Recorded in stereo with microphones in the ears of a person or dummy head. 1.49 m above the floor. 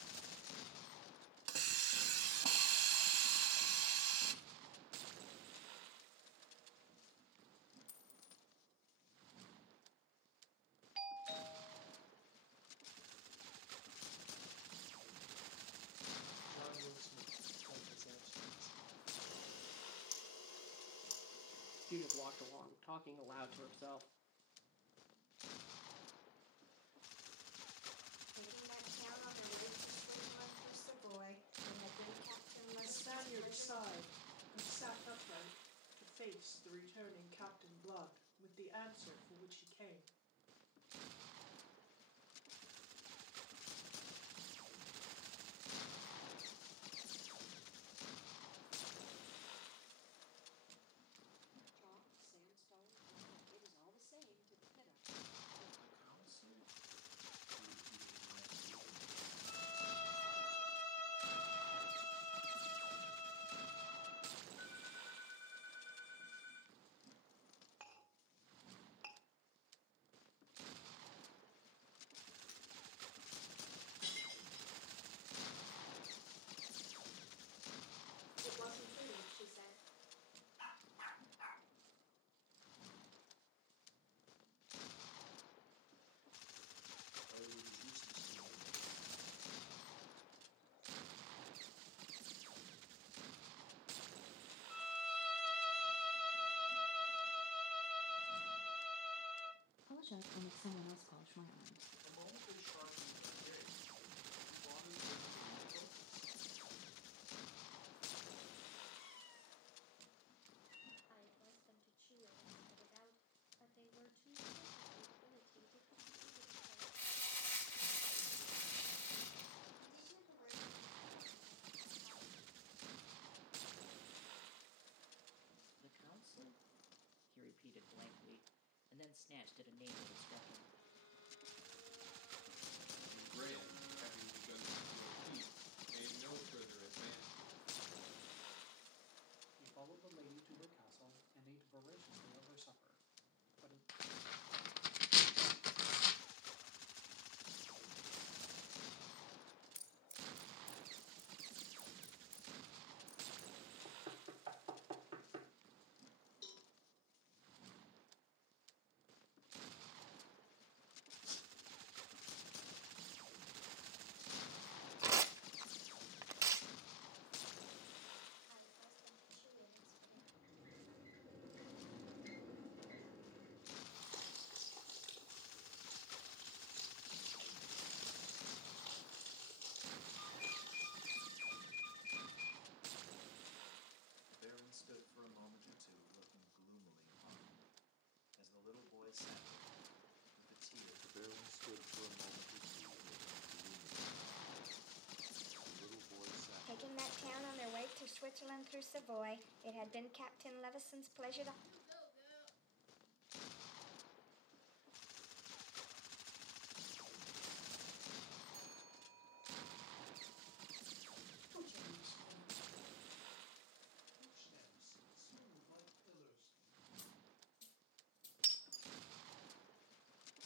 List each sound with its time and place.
1.5 s a hiss: 70° right (ahead or behind), 0.8 m
7.9 s a dropped coin: 65° left (ahead or behind), 1.8 m
11.0 s a doorbell: 5° right (ahead or behind), 1.2 m
16.5 s a man speaking: 55° left (ahead or behind), 2 m
19.2 s a camera shutter: 75° left (ahead or behind), 3.5 m
21.9 s a woman speaking: 10° left (ahead or behind), 1.1 m
28.3 s a woman speaking: 70° left (ahead or behind), 4.5 m
32.8 s a woman speaking: 25° left (ahead or behind), 4.5 m
39.7 s chewing: 60° left (ahead or behind), 6 m
51.8 s a woman speaking: 25° left (ahead or behind), 3 m
55.8 s a man speaking: 75° left (ahead or behind), 9.5 m
59.4 s a violin: 45° left (ahead or behind), 2.5 m
64.6 s a phone ringing: 75° left (ahead or behind), 6 m
67.8 s a clink: 10° right (ahead or behind), 1.4 m
72.5 s breaking glass: 85° left, 6.5 m
74.0 s breaking glass: 70° left (ahead or behind), 6.5 m
78.4 s a woman speaking: 40° left (ahead or behind), 6 m
80.6 s a dog barking: 35° left (ahead or behind), 3.5 m
87.3 s a man speaking: 60° left (ahead or behind), 3 m
88.7 s breaking glass: 65° left (ahead or behind), 3 m
94.7 s a violin: 5° right (ahead or behind), 0.9 m
99.9 s a woman speaking: 50° left (ahead or behind), 1.1 m
102.0 s a man speaking: 50° left (ahead or behind), 6 m
109.0 s a cat meowing: 75° left (ahead or behind), 6.5 m
111.1 s a woman speaking: 10° left (ahead or behind), 2.5 m
117.0 s crumpling: 15° left (ahead or behind), 2.5 m
119.8 s a woman speaking: 65° left (ahead or behind), 3.5 m
125.8 s a man speaking: 40° left (ahead or behind), 2 m
130.7 s a violin: 60° left (ahead or behind), 5.5 m
133.1 s a man speaking: 60° left (ahead or behind), 3 m
139.6 s a man speaking: 20° left (ahead or behind), 3 m
143.9 s tearing paper: 45° left (ahead or behind), 0.5 m
149.8 s scissors: 15° right (ahead or behind), 5 m
153.8 s knocking: 25° right (ahead or behind), 0.9 m
156.4 s a cowbell: 25° left (ahead or behind), 4 m
161.2 s tape being pulled: 65° left (ahead or behind), 7 m
165.0 s tearing paper: 20° right (ahead or behind), 0.6 m
168.5 s a woman speaking: 85° left, 7 m
170.3 s a sliding door: 15° left (ahead or behind), 2.5 m
173.9 s crumpling: 10° left (ahead or behind), 5 m
180.2 s a ringtone: 60° left (ahead or behind), 9.5 m
184.3 s a man speaking: 85° left, 3 m
191.0 s a man speaking: 30° right (ahead or behind), 0.8 m
196.7 s a woman speaking: 5° right (ahead or behind), 1.7 m
201.6 s a child speaking: 70° left (ahead or behind), 9 m
208.5 s a bell: 35° right (ahead or behind), 1.5 m
211.4 s a woman speaking: 75° left (ahead or behind), 8 m
214.2 s a man speaking: 65° left (ahead or behind), 6 m
217.0 s a dropped coin: 45° left (ahead or behind), 4 m
218.4 s breaking glass: 15° right (ahead or behind), 1.2 m